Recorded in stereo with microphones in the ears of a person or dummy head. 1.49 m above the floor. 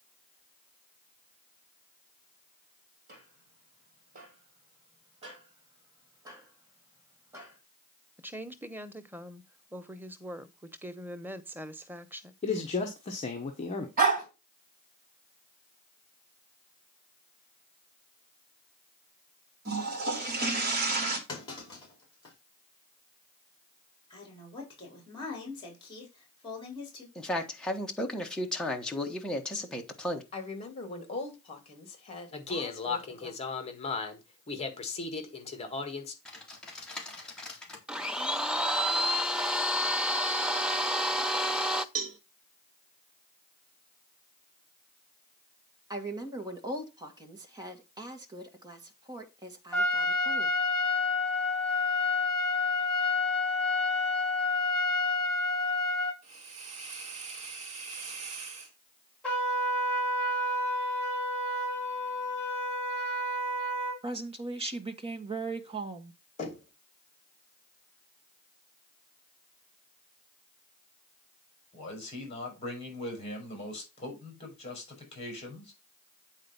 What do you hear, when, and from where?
3.1 s footsteps: 55° right (ahead or behind), 3.5 m; by 7.6 s 10° right (ahead or behind), 4 m
8.2 s a woman speaking: 10° right (ahead or behind), 0.8 m
12.4 s a man speaking: 35° left (ahead or behind), 1.1 m
14.0 s a dog barking: 45° right (ahead or behind), 3.5 m
19.6 s a toilet flushing: 50° right (ahead or behind), 2 m
21.3 s a clunk: 25° left (ahead or behind), 4 m
24.1 s a woman speaking: 25° left (ahead or behind), 4 m
27.1 s a man speaking: 5° left (ahead or behind), 1.4 m
30.3 s a woman speaking: 35° left (ahead or behind), 2.5 m
32.3 s a man speaking: 35° left (ahead or behind), 1.5 m
36.2 s typing on a keyboard: 5° left (ahead or behind), 2.5 m
37.9 s a blender: 5° right (ahead or behind), 0.5 m
42.0 s a cowbell: 45° right (ahead or behind), 1.2 m
45.9 s a woman speaking: 20° right (ahead or behind), 1.7 m
49.7 s a trumpet: 5° left (ahead or behind), 1.3 m
56.2 s a hiss: 35° right (ahead or behind), 3 m
59.2 s a trumpet: 5° left (ahead or behind), 4 m
64.0 s a woman speaking: 25° right (ahead or behind), 1.3 m
66.4 s knocking: 35° left (ahead or behind), 2.5 m
71.7 s a man speaking: 30° left (ahead or behind), 5 m